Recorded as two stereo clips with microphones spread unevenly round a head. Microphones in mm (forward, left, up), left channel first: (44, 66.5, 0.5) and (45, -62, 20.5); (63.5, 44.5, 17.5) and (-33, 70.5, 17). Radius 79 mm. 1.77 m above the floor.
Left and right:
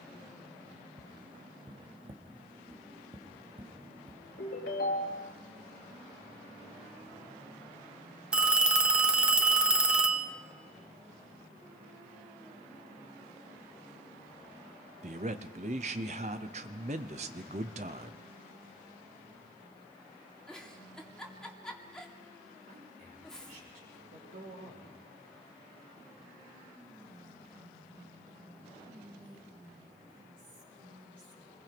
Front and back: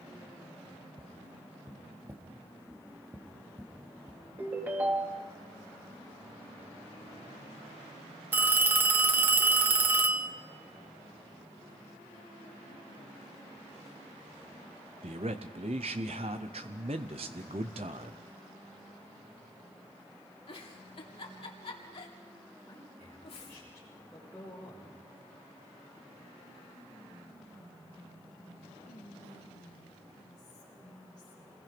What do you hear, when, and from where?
1.0 s tapping: 120° right, 1.5 m
4.4 s a ringtone: 95° left, 2.5 m
8.3 s a phone ringing: 145° right, 0.8 m
15.0 s a man speaking: 140° right, 0.8 m
20.5 s a giggle: straight ahead, 2.5 m
22.7 s a man speaking: 95° right, 6 m
28.9 s whispering: 40° right, 3 m